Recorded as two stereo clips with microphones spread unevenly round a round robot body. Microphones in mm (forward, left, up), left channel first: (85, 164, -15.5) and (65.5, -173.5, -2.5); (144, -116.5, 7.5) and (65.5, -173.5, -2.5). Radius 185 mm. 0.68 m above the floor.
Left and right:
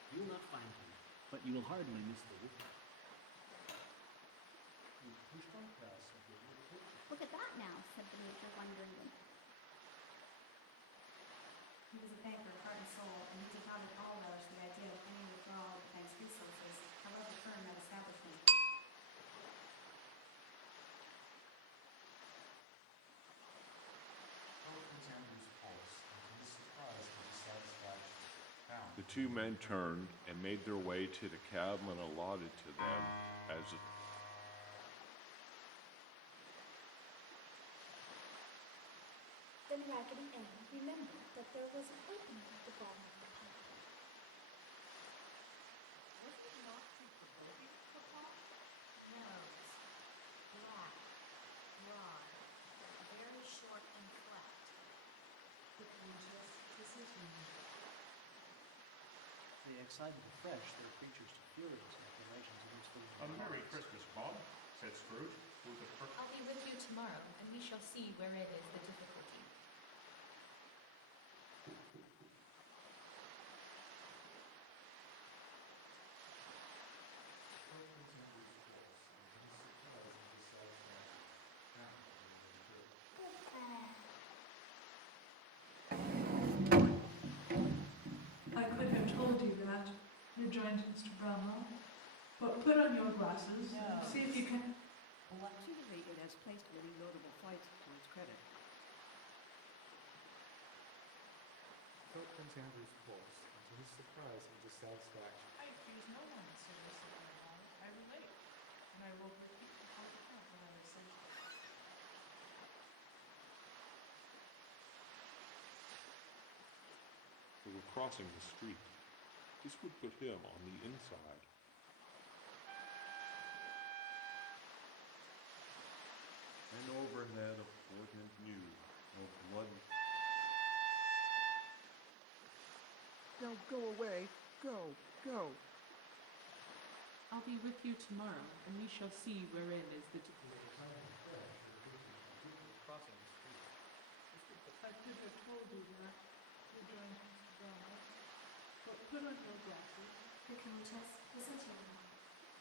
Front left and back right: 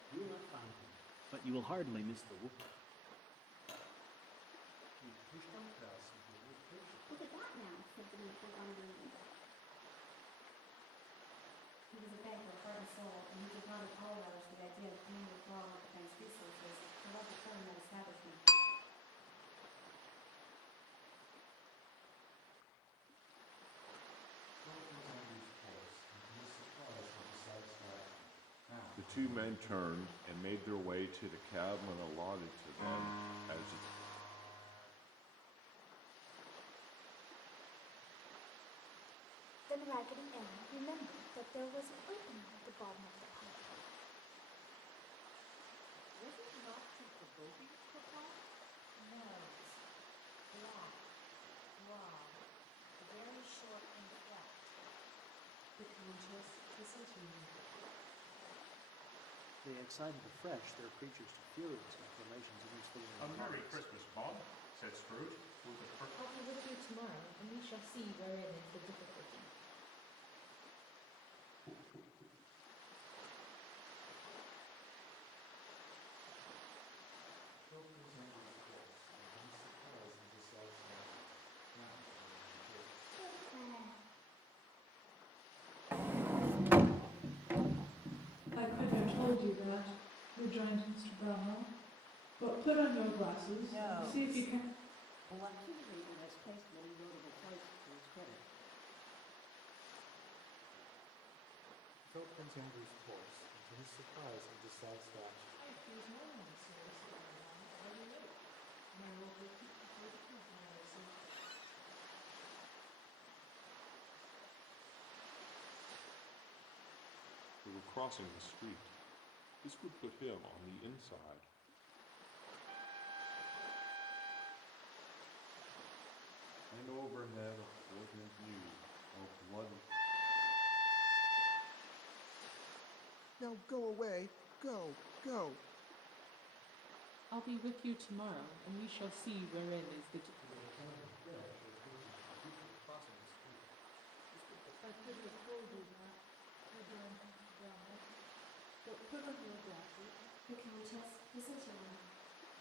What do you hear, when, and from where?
0.1 s a man speaking: 145° left, 1.9 m; by 2.5 s 50° right, 1.5 m
2.6 s a clunk: 35° left, 7 m
5.0 s a man speaking: 15° right, 5 m
7.1 s a woman speaking: 100° left, 1.0 m
11.9 s a woman speaking: 50° left, 4.5 m
18.5 s a bell: 25° right, 0.5 m
24.6 s a man speaking: 90° left, 4 m
29.0 s a man speaking: 175° left, 0.6 m
32.8 s a piano: 85° left, 6 m
39.7 s a woman speaking: 25° right, 2.5 m
46.2 s a woman speaking: 95° right, 1.9 m
49.0 s a woman speaking: 40° left, 3 m
55.8 s a woman speaking: 30° right, 8 m
59.6 s a man speaking: 90° right, 1.4 m
63.2 s a man speaking: 15° right, 4.5 m
66.2 s a woman speaking: 110° left, 2 m
71.7 s knocking: 25° right, 7 m
77.7 s a man speaking: 50° left, 9 m
83.2 s a child speaking: 120° left, 1.8 m
85.9 s a sliding door: 125° right, 0.7 m
88.5 s a woman speaking: 60° left, 7.5 m
93.6 s a woman speaking: 80° right, 4 m
95.6 s a man speaking: 85° left, 1.3 m
102.0 s a man speaking: 155° right, 1.6 m
105.6 s a woman speaking: 75° left, 4.5 m
111.3 s a squeak: 10° left, 1.2 m
117.7 s a man speaking: 20° left, 1.1 m
122.7 s a trumpet: 135° right, 1.3 m
126.7 s a man speaking: 95° left, 1.2 m
129.9 s a trumpet: 100° right, 2.5 m
133.4 s a man speaking: 10° right, 0.6 m
137.3 s a woman speaking: 145° right, 0.9 m
140.4 s a man speaking: 75° left, 7 m
142.6 s a man speaking: straight ahead, 3 m
144.8 s a woman speaking: 140° left, 1.4 m
150.5 s a woman speaking: 55° left, 5.5 m